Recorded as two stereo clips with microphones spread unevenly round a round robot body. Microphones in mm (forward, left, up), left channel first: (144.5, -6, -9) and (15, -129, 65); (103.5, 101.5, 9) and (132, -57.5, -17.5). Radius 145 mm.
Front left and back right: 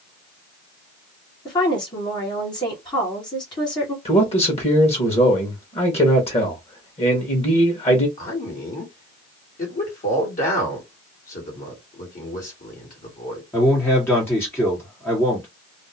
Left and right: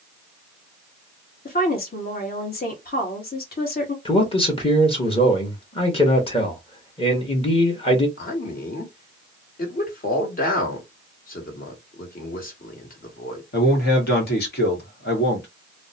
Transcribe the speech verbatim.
The finest memorial in Saint Paul's is to a certain... To what this appearance was owing, I cannot tell, and indeed I did... I mean, it would fall down, said the monk, looking wistfully into the void. I won't have Dantes killed. I won't.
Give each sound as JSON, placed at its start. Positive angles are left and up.
{"t": 1.4, "sound": "a woman speaking", "azimuth_deg": 85, "distance_m": 1.3}
{"t": 4.0, "sound": "a man speaking", "azimuth_deg": 45, "distance_m": 1.1}
{"t": 8.2, "sound": "a man speaking", "azimuth_deg": 65, "distance_m": 1.4}
{"t": 13.5, "sound": "a man speaking", "azimuth_deg": 105, "distance_m": 1.1}